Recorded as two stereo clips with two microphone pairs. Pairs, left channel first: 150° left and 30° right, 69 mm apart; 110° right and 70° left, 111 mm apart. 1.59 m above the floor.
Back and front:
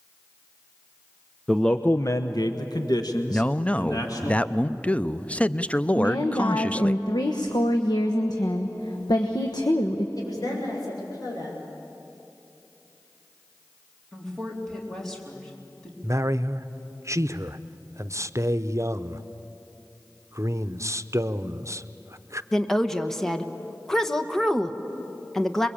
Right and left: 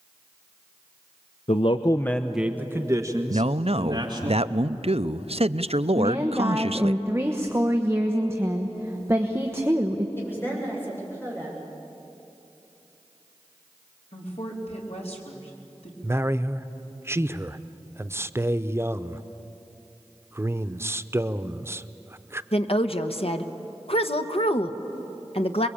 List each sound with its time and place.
1.5 s a man speaking: 115° right, 0.8 m; by 4.3 s 120° left, 3 m
3.3 s a man speaking: 75° left, 0.5 m
6.0 s a woman speaking: 135° left, 1.2 m
10.2 s a woman speaking: straight behind, 8 m
14.1 s a woman speaking: 125° right, 4 m
16.0 s a man speaking: 5° left, 0.7 m
22.5 s a woman speaking: 125° right, 1.1 m